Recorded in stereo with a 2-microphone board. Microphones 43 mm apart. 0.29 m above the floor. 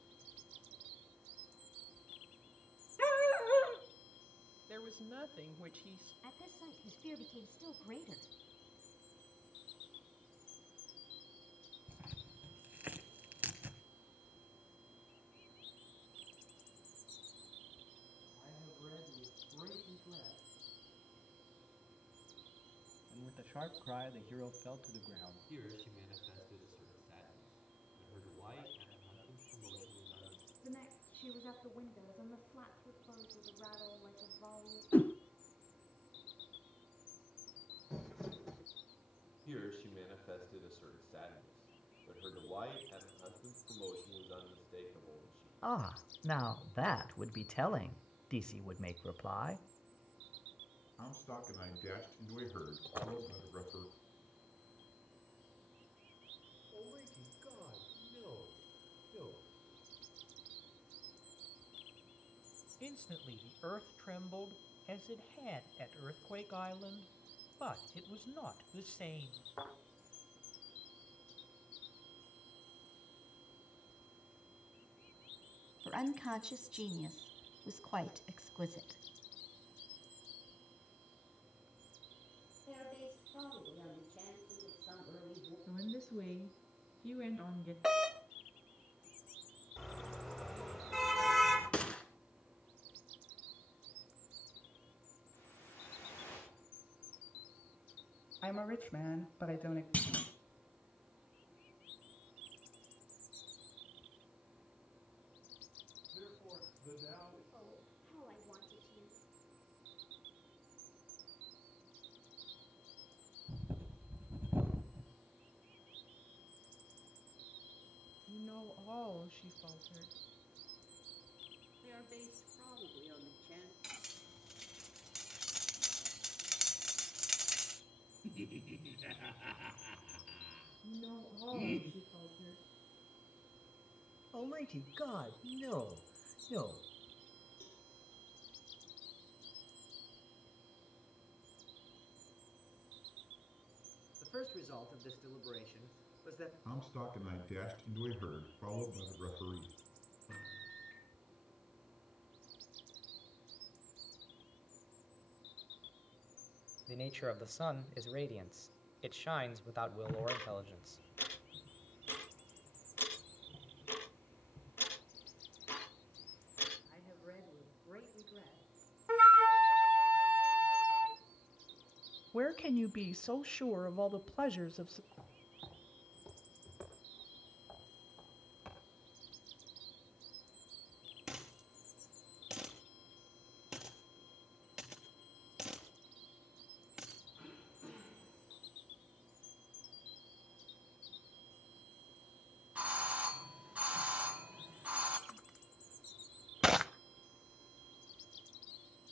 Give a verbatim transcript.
There was nothing which he... At this sight, his fear became still greater. I have read with great regret. And with a sharp cry, the hero fell to the ground. Here she manifested a certain sadness, but her delight at Duncan's promotion was unmixed. The next, she was at the windows, and the slats were closed with a rattle like a volley of... Here she manifested a certain sadness, but her delight at her husband's promotion was unmistakable. And she... Ah, now that would be telling, D C would make reply. Houndstock and I dashed into a herd, followed by the rougher... Almighty God, no, no. Instantly the earth trembled as it had at Earthquake Island, but it was not the same. Her unconscious genius was quite exquisite. They are based probably on the chances of some early war. So in this way, he went on getting... I'm a rich man, but I don't... Therefore, the Tao... Oh, how I wanted you. You know all, she faltered. They are based probably on the chance... You know all, she faltered. Almighty God, no, no. The first result of this deliberation was that Houndstock and I dashed into a herd, followed by the referee. The nature of the sun is radiance. It shines without will or intelligence. I have read with great regret. Where can you be so sure of all the pleasures of...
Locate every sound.
3.0 s a dog barking: 50° left (ahead or behind), 1.8 m
4.7 s a woman speaking: 35° right (ahead or behind), 1.5 m
6.2 s a woman speaking: 25° left (ahead or behind), 2 m
11.9 s tearing paper: 45° right (ahead or behind), 1.6 m
18.3 s a man speaking: 45° left (ahead or behind), 10 m
23.1 s a man speaking: 35° right (ahead or behind), 1.9 m
25.5 s a man speaking: 15° right (ahead or behind), 8 m
30.6 s a woman speaking: 45° left (ahead or behind), 3 m
34.9 s a whoosh: 45° left (ahead or behind), 0.8 m
37.9 s crumpling: 5° left (ahead or behind), 4 m
39.5 s a man speaking: 15° left (ahead or behind), 8 m
45.6 s a man speaking: 20° left (ahead or behind), 1.0 m
51.0 s a man speaking: 70° left (ahead or behind), 5 m
52.9 s a splash: 55° right (ahead or behind), 2 m
56.7 s a man speaking: 25° right (ahead or behind), 5.5 m
62.8 s a man speaking: 30° left (ahead or behind), 1.2 m
69.6 s a thud: 60° left (ahead or behind), 9.5 m
75.8 s a woman speaking: 20° right (ahead or behind), 1.7 m
82.7 s a woman speaking: 30° left (ahead or behind), 8.5 m
85.7 s a woman speaking: 15° left (ahead or behind), 4 m
87.8 s a doorbell: 10° right (ahead or behind), 1.5 m
89.8 s a car horn: 5° left (ahead or behind), 8.5 m
91.7 s a gunshot: 25° left (ahead or behind), 2 m
95.3 s a whoosh: 70° left (ahead or behind), 8 m
98.4 s a woman speaking: 40° left (ahead or behind), 1.9 m
99.9 s a clunk: 35° left (ahead or behind), 1.7 m
106.1 s a man speaking: 80° left, 9.5 m
107.5 s a woman speaking: 20° left (ahead or behind), 6 m
113.5 s breathing: 50° right (ahead or behind), 3 m
118.3 s a woman speaking: 25° left (ahead or behind), 1.3 m
121.8 s a woman speaking: 35° right (ahead or behind), 3.5 m
123.8 s cutlery clinking: 10° right (ahead or behind), 0.8 m
128.2 s laughter: centre (ahead or behind), 4.5 m
130.8 s a woman speaking: 45° left (ahead or behind), 4 m
134.3 s a man speaking: 20° left (ahead or behind), 1.3 m
137.6 s a cowbell: 80° left, 5 m
144.2 s a man speaking: 20° left (ahead or behind), 3.5 m
146.7 s a man speaking: 10° right (ahead or behind), 5 m
150.3 s a microwave: 15° left (ahead or behind), 2 m
156.9 s a man speaking: centre (ahead or behind), 1.1 m
160.1 s ticking: 65° left (ahead or behind), 6 m
166.8 s a man speaking: 40° left (ahead or behind), 5 m
169.1 s a flute: 40° right (ahead or behind), 1.4 m
172.3 s a woman speaking: 20° left (ahead or behind), 1.0 m
175.1 s footsteps: 25° left (ahead or behind), 7 m; by 178.8 s 20° left (ahead or behind), 10 m
181.3 s a dropped coin: 10° right (ahead or behind), 3 m
187.3 s throat clearing: 20° left (ahead or behind), 5.5 m
192.8 s a doorbell: 30° right (ahead or behind), 2.5 m
195.3 s crushing: 10° right (ahead or behind), 0.5 m